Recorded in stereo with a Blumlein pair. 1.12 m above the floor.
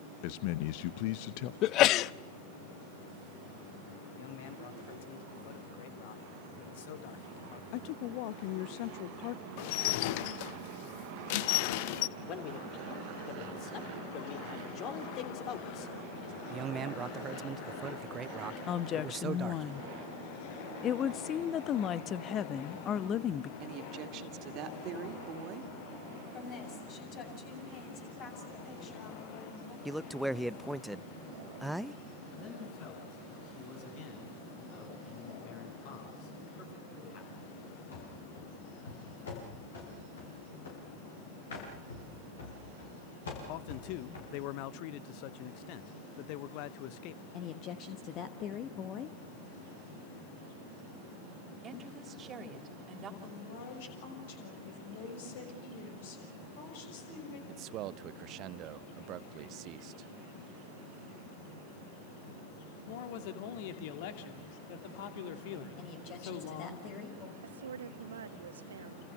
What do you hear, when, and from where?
0.2 s a man speaking: 45° left, 0.8 m
1.6 s a sneeze: 35° left, 0.6 m
4.1 s a man speaking: 55° left, 1.9 m
7.7 s a woman speaking: 45° left, 0.5 m
9.6 s dishes clattering: 50° left, 0.6 m
12.2 s a man speaking: 40° left, 3.5 m
16.5 s a man speaking: 25° right, 0.5 m
18.7 s a woman speaking: 30° left, 1.1 m
23.6 s a woman speaking: 40° right, 2.5 m
26.3 s a woman speaking: 35° left, 7.5 m
29.9 s a man speaking: 5° right, 0.7 m
32.3 s a man speaking: 50° left, 10 m
37.9 s running footsteps: 65° left, 9.5 m
43.5 s a man speaking: 45° left, 0.6 m
47.3 s a woman speaking: 35° left, 1.2 m
51.6 s a woman speaking: 25° right, 3 m
53.2 s a woman speaking: 55° left, 6.5 m
57.5 s a man speaking: 40° right, 0.6 m
62.9 s a man speaking: 50° left, 2.5 m
65.8 s a woman speaking: 45° left, 6.5 m
67.4 s a woman speaking: 65° right, 1.3 m